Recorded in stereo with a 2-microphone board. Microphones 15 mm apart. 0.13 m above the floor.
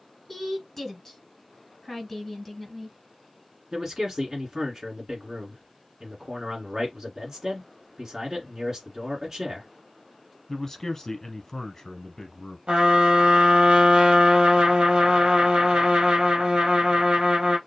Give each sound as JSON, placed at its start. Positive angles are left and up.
{"t": 0.3, "sound": "a woman speaking", "side_deg": 10, "distance_m": 1.7}
{"t": 3.7, "sound": "a man speaking", "side_deg": -25, "distance_m": 1.6}
{"t": 10.5, "sound": "a man speaking", "side_deg": 20, "distance_m": 1.2}
{"t": 12.7, "sound": "a trumpet", "side_deg": -70, "distance_m": 1.4}